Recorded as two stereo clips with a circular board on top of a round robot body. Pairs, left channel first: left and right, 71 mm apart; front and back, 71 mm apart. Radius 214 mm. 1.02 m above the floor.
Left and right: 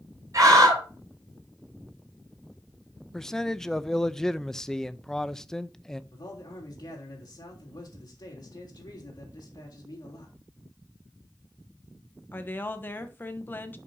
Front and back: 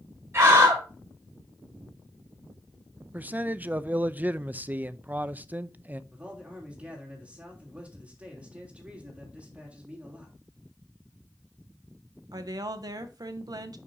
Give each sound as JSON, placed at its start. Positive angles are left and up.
{"t": 0.3, "sound": "a scream", "azimuth_deg": -125, "distance_m": 5.0}
{"t": 3.1, "sound": "a man speaking", "azimuth_deg": 165, "distance_m": 0.7}
{"t": 6.1, "sound": "a man speaking", "azimuth_deg": 110, "distance_m": 3.0}
{"t": 12.3, "sound": "a woman speaking", "azimuth_deg": 155, "distance_m": 1.0}